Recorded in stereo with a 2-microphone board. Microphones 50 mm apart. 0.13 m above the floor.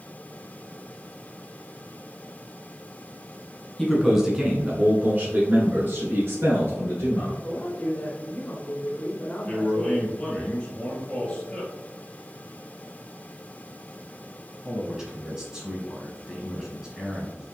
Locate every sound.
3.8 s a man speaking: centre (ahead or behind), 1.0 m; by 7.4 s 60° right (ahead or behind), 2 m
7.4 s a man speaking: 15° left (ahead or behind), 1.6 m
9.5 s a man speaking: 20° left (ahead or behind), 1.8 m
14.7 s a man speaking: 15° right (ahead or behind), 1.4 m